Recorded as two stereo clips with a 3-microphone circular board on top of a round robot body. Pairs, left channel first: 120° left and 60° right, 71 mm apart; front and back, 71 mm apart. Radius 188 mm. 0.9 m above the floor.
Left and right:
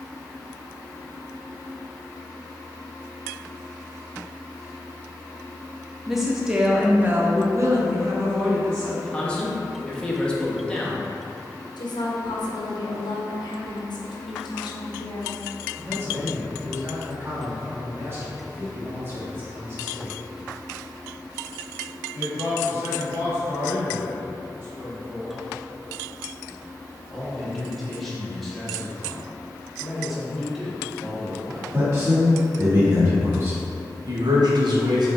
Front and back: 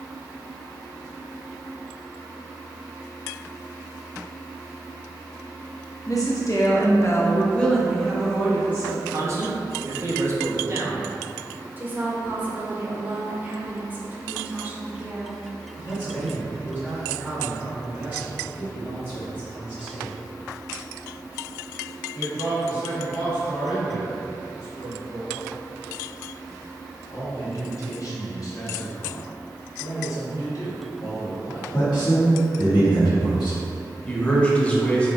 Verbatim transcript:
Missus Dale and Belle would willingly have avoided this subject. Constance, your fever is cooled down. It is not a possibility of love and happiness between Natasha and Pierre. That's it. It was not as common on the best completely altered its consistency. You dropped the second boxcar in there. All an invitation to express the car. What is it you do? All the time. But soon they made heavy books. He urged his ways.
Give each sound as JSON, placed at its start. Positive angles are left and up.
{"t": 6.1, "sound": "a woman speaking", "azimuth_deg": 30, "distance_m": 1.1}
{"t": 9.1, "sound": "a man speaking", "azimuth_deg": -170, "distance_m": 0.9}
{"t": 11.8, "sound": "a woman speaking", "azimuth_deg": 115, "distance_m": 0.7}
{"t": 15.8, "sound": "a man speaking", "azimuth_deg": -115, "distance_m": 1.6}
{"t": 22.1, "sound": "a man speaking", "azimuth_deg": 5, "distance_m": 1.7}
{"t": 27.1, "sound": "a man speaking", "azimuth_deg": 30, "distance_m": 1.3}
{"t": 31.7, "sound": "a man speaking", "azimuth_deg": -5, "distance_m": 1.9}
{"t": 34.1, "sound": "a man speaking", "azimuth_deg": -75, "distance_m": 0.8}